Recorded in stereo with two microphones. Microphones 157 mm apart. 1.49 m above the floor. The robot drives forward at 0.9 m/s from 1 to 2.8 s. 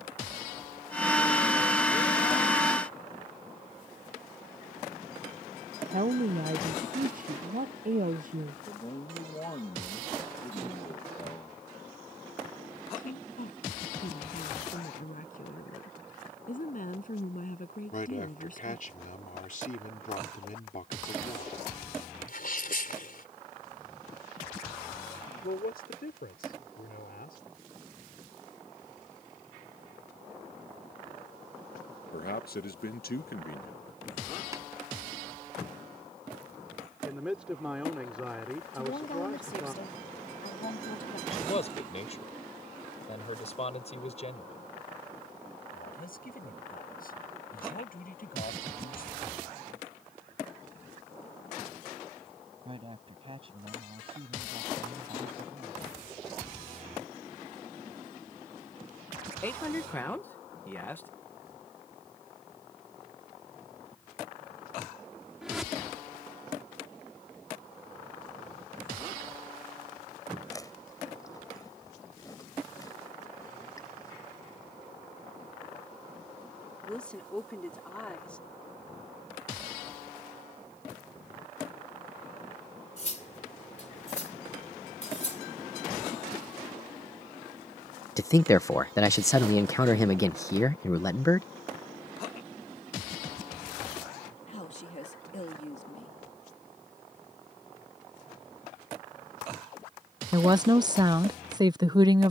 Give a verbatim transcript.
Tell me I beseech you, what ails you? The way you warn me, is a man for whom I have a great right deal of respect. Right after catching them, our seamen brought them in buckets of water. Well, what's the difference? Bruno asked. Perhaps it has been too convenient. In the midst of my own anxiety, I was surprised to find it was good-natured, and her despondency was genuine. What has given him cause? It is my duty to God to do so. Right after catching them, our seamen got them in the Eight hundred crowns? He asked. Wilson opened its eyes. To think, therefore, that I should suddenly encounter him again here in Roulettenberg? How she has ill-used me. There was no sound save the hooting of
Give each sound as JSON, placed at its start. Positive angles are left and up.
{"t": 5.9, "sound": "a woman speaking", "side_deg": -60}
{"t": 8.7, "sound": "a man speaking", "side_deg": 35}
{"t": 12.9, "sound": "a woman speaking", "side_deg": 60}
{"t": 17.9, "sound": "a man speaking", "side_deg": 55}
{"t": 22.3, "sound": "a sneeze", "side_deg": 65}
{"t": 25.4, "sound": "a man speaking", "side_deg": 80}
{"t": 32.1, "sound": "a man speaking", "side_deg": 75}
{"t": 34.5, "sound": "tapping", "side_deg": -20}
{"t": 37.0, "sound": "a man speaking", "side_deg": -5}
{"t": 38.7, "sound": "a woman speaking", "side_deg": 60}
{"t": 41.3, "sound": "a man speaking", "side_deg": 40}
{"t": 45.7, "sound": "a man speaking", "side_deg": 65}
{"t": 52.6, "sound": "a man speaking", "side_deg": -35}
{"t": 59.4, "sound": "a man speaking", "side_deg": 10}
{"t": 65.4, "sound": "a whoosh", "side_deg": -5}
{"t": 70.5, "sound": "chewing", "side_deg": 20}
{"t": 76.8, "sound": "a woman speaking", "side_deg": 5}
{"t": 83.0, "sound": "cutlery clinking", "side_deg": 45}
{"t": 88.2, "sound": "a man speaking", "side_deg": 20}
{"t": 94.5, "sound": "a woman speaking", "side_deg": 45}
{"t": 100.3, "sound": "a woman speaking", "side_deg": -25}